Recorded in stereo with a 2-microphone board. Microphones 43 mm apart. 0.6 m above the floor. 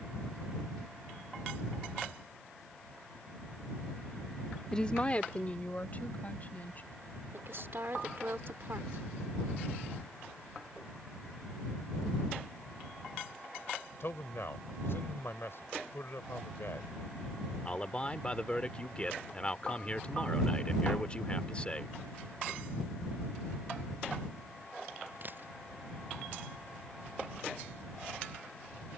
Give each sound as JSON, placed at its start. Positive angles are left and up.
{"t": 4.7, "sound": "a woman speaking", "side_deg": 15}
{"t": 7.3, "sound": "a woman speaking", "side_deg": -60}
{"t": 14.0, "sound": "a man speaking", "side_deg": 60}
{"t": 17.6, "sound": "a man speaking", "side_deg": 25}
{"t": 25.2, "sound": "a dropped coin", "side_deg": -45}